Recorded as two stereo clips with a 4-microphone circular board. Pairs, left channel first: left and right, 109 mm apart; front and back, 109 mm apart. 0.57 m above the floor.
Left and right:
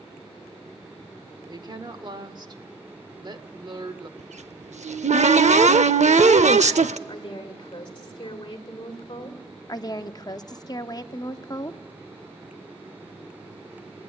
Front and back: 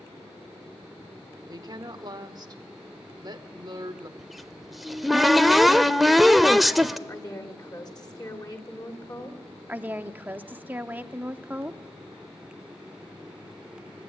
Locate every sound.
1.5 s a woman speaking: 135° right, 1.2 m
4.2 s a cupboard door: 90° right, 0.6 m
7.1 s a woman speaking: 50° left, 2.5 m
9.7 s a woman speaking: 115° left, 0.7 m